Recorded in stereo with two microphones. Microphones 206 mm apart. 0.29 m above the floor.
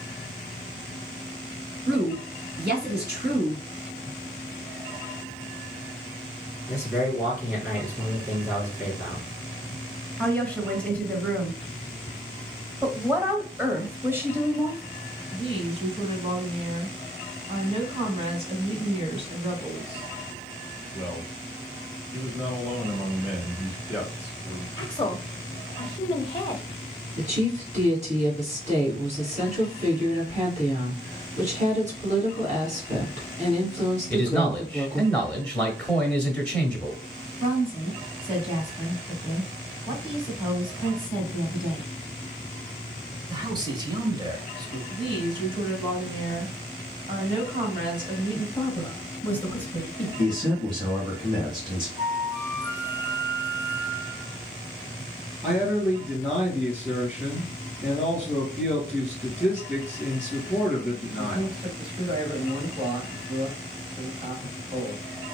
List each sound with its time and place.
1.9 s a woman speaking: 50° right (ahead or behind), 1.8 m
6.7 s a man speaking: 10° right (ahead or behind), 3 m
10.2 s a woman speaking: 5° left (ahead or behind), 1.2 m
12.8 s a woman speaking: 10° right (ahead or behind), 1.1 m
15.3 s a woman speaking: 30° right (ahead or behind), 2 m
20.9 s a man speaking: 5° right (ahead or behind), 1.6 m
24.8 s a woman speaking: 20° left (ahead or behind), 0.9 m
27.2 s a woman speaking: 35° right (ahead or behind), 1.8 m
34.1 s a man speaking: 5° left (ahead or behind), 1.3 m
37.4 s a woman speaking: 25° right (ahead or behind), 2.5 m
43.3 s a man speaking: 20° right (ahead or behind), 0.9 m
44.9 s a woman speaking: 25° right (ahead or behind), 2 m
48.5 s a woman speaking: 10° left (ahead or behind), 1.4 m
50.2 s a man speaking: 20° right (ahead or behind), 2.5 m
52.0 s a flute: 35° right (ahead or behind), 1.5 m
55.4 s a man speaking: 10° right (ahead or behind), 2.5 m
61.1 s a man speaking: 25° right (ahead or behind), 1.8 m